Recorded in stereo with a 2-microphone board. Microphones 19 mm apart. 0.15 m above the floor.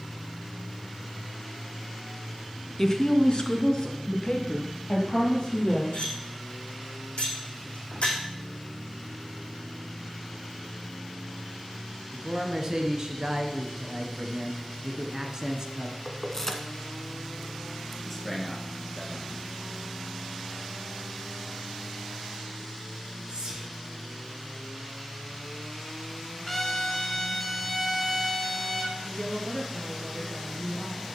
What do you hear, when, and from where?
2.8 s a woman speaking: 25° left (ahead or behind), 1.1 m; by 5.8 s 60° left (ahead or behind), 3.5 m
5.9 s cutlery clinking: 65° left (ahead or behind), 5 m
12.1 s a man speaking: 40° right (ahead or behind), 1.4 m
16.1 s keys jangling: 15° left (ahead or behind), 1.1 m
18.0 s a man speaking: 5° left (ahead or behind), 2.0 m
23.3 s whispering: 45° right (ahead or behind), 2 m
26.5 s a trumpet: 15° left (ahead or behind), 1.4 m
29.0 s a woman speaking: 60° left (ahead or behind), 3 m